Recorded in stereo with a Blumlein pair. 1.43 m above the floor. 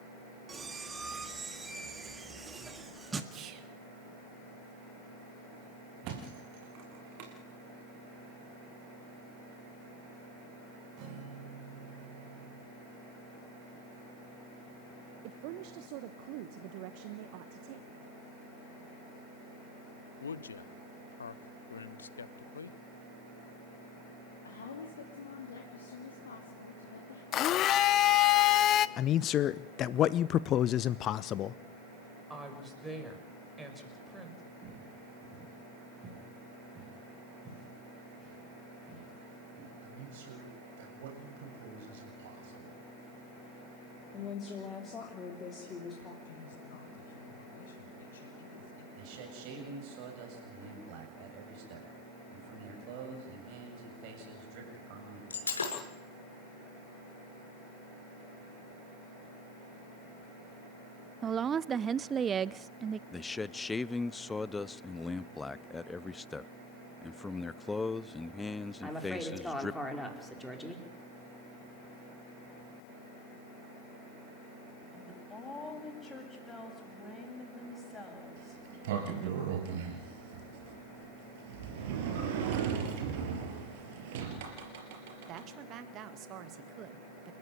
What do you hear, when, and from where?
0.5 s a squeak: 15° right, 1.7 m
3.3 s whispering: 30° right, 2 m
6.0 s a thud: 40° right, 5 m
11.0 s a guitar: 35° right, 8 m
15.2 s a woman speaking: 45° right, 1.1 m
20.2 s a man speaking: 70° left, 0.9 m
24.4 s a woman speaking: 65° left, 3.5 m
27.3 s a blender: 35° left, 0.8 m
29.0 s a man speaking: 30° left, 0.6 m
32.3 s a woman speaking: 5° right, 6 m
34.6 s footsteps: 25° right, 7 m
39.8 s a man speaking: 55° right, 7 m
44.1 s a woman speaking: 25° left, 3 m
46.2 s a man speaking: 60° left, 7.5 m
49.0 s a man speaking: 45° right, 8 m
55.3 s breaking glass: 70° left, 6 m
61.2 s a woman speaking: 20° right, 0.5 m
63.1 s a man speaking: 10° left, 0.6 m
68.8 s a woman speaking: 5° left, 4.5 m
74.9 s a woman speaking: 15° left, 8 m
78.4 s a sliding door: 50° right, 4.5 m
85.3 s a woman speaking: 30° right, 2 m